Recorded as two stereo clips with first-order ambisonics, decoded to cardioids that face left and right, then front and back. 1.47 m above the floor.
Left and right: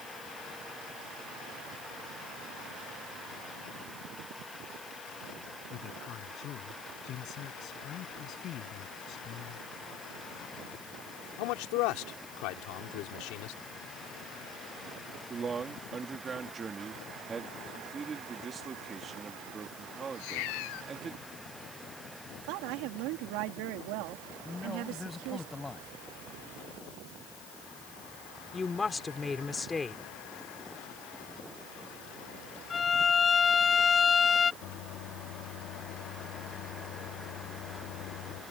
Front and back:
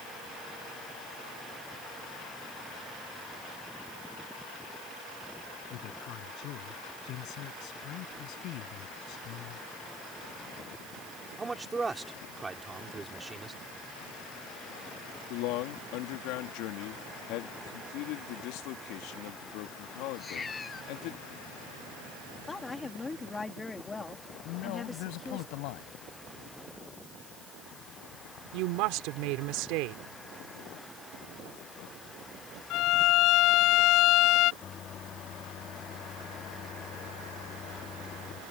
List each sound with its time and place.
5.7 s a man speaking: 40° left
11.4 s a man speaking: 105° left
15.3 s a man speaking: 20° right
20.1 s a cat meowing: 75° left
22.5 s a woman speaking: 80° right
24.4 s a man speaking: 10° left
28.5 s a woman speaking: 165° left
32.7 s a violin: 25° left
34.6 s a microwave: 60° left